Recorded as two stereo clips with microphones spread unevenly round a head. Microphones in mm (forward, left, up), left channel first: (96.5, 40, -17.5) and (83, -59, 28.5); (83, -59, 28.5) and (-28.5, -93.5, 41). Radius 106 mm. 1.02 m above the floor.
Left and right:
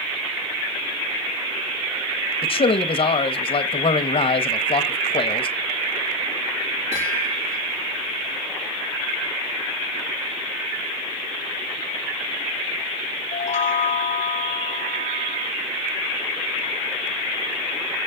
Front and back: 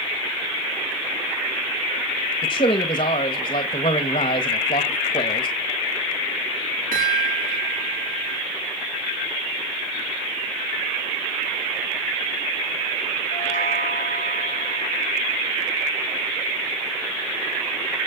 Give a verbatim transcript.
The chilling of his eyes was like the whirring rise of a flock of quails.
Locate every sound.
2.4 s a man speaking: 75° left, 1.1 m
6.9 s a chime: 165° left, 7 m
13.3 s a chime: 70° left, 0.6 m